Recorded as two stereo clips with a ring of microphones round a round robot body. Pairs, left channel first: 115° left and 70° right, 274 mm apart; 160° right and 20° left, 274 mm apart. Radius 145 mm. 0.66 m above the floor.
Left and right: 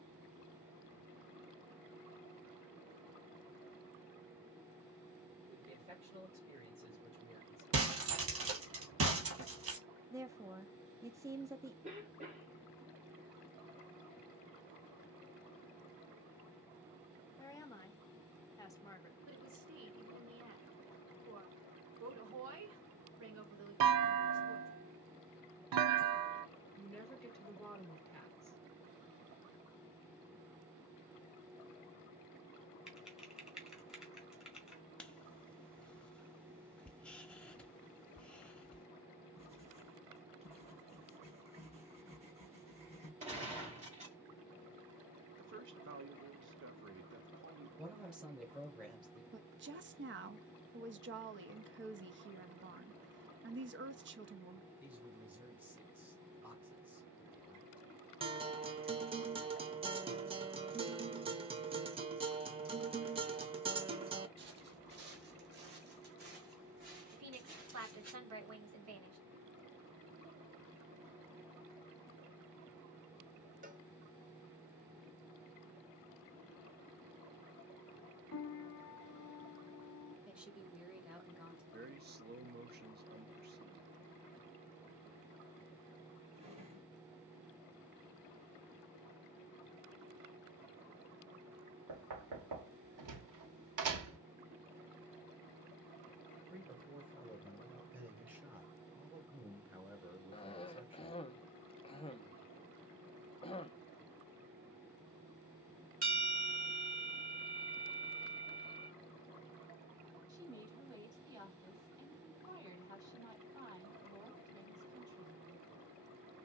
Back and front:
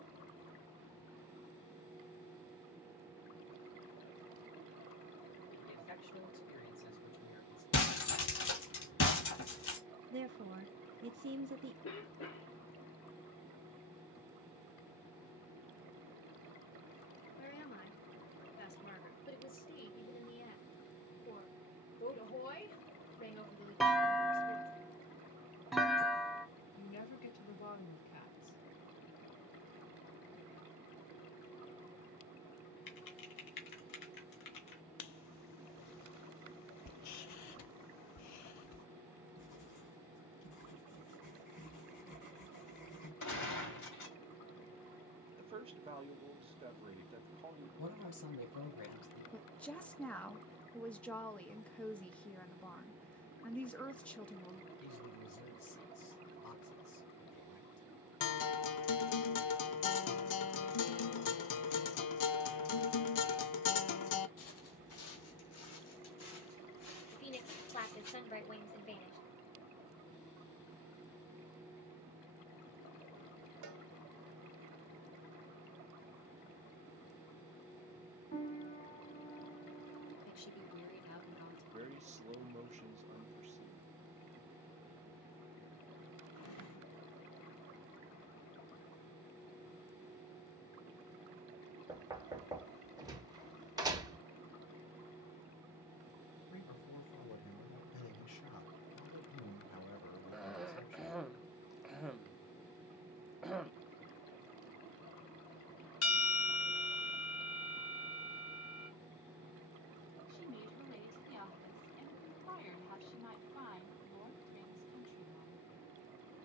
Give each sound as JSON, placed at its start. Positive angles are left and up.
{"t": 5.5, "sound": "a man speaking", "azimuth_deg": -135, "distance_m": 2.5}
{"t": 7.7, "sound": "breaking glass", "azimuth_deg": -110, "distance_m": 2.5}
{"t": 10.1, "sound": "a woman speaking", "azimuth_deg": 5, "distance_m": 0.7}
{"t": 11.8, "sound": "a cough", "azimuth_deg": -130, "distance_m": 1.7}
{"t": 17.4, "sound": "a woman speaking", "azimuth_deg": -175, "distance_m": 1.2}
{"t": 19.3, "sound": "a woman speaking", "azimuth_deg": -100, "distance_m": 2.0}
{"t": 23.8, "sound": "a clunk", "azimuth_deg": -70, "distance_m": 0.7}
{"t": 26.8, "sound": "a woman speaking", "azimuth_deg": -160, "distance_m": 2.5}
{"t": 32.9, "sound": "typing on a keyboard", "azimuth_deg": -155, "distance_m": 2.0}
{"t": 35.0, "sound": "writing", "azimuth_deg": -160, "distance_m": 0.6}
{"t": 39.4, "sound": "writing", "azimuth_deg": -135, "distance_m": 4.0}
{"t": 43.2, "sound": "a gunshot", "azimuth_deg": -135, "distance_m": 4.5}
{"t": 45.4, "sound": "a woman speaking", "azimuth_deg": -40, "distance_m": 1.4}
{"t": 47.8, "sound": "a woman speaking", "azimuth_deg": -155, "distance_m": 3.5}
{"t": 49.3, "sound": "a woman speaking", "azimuth_deg": -75, "distance_m": 0.9}
{"t": 54.8, "sound": "a man speaking", "azimuth_deg": -150, "distance_m": 3.0}
{"t": 58.2, "sound": "a guitar", "azimuth_deg": -140, "distance_m": 0.6}
{"t": 64.4, "sound": "footsteps", "azimuth_deg": -120, "distance_m": 1.5}
{"t": 67.1, "sound": "a woman speaking", "azimuth_deg": -95, "distance_m": 2.0}
{"t": 73.6, "sound": "a cowbell", "azimuth_deg": -5, "distance_m": 0.7}
{"t": 78.3, "sound": "a piano", "azimuth_deg": 140, "distance_m": 0.8}
{"t": 80.3, "sound": "a woman speaking", "azimuth_deg": -155, "distance_m": 1.6}
{"t": 81.7, "sound": "a man speaking", "azimuth_deg": -30, "distance_m": 0.7}
{"t": 86.3, "sound": "a drawer", "azimuth_deg": -135, "distance_m": 2.0}
{"t": 91.9, "sound": "knocking", "azimuth_deg": -55, "distance_m": 1.5}
{"t": 96.5, "sound": "a man speaking", "azimuth_deg": -150, "distance_m": 1.9}
{"t": 100.3, "sound": "a cough", "azimuth_deg": 105, "distance_m": 0.7}
{"t": 106.0, "sound": "a bell", "azimuth_deg": -125, "distance_m": 3.0}
{"t": 110.3, "sound": "a woman speaking", "azimuth_deg": -145, "distance_m": 3.5}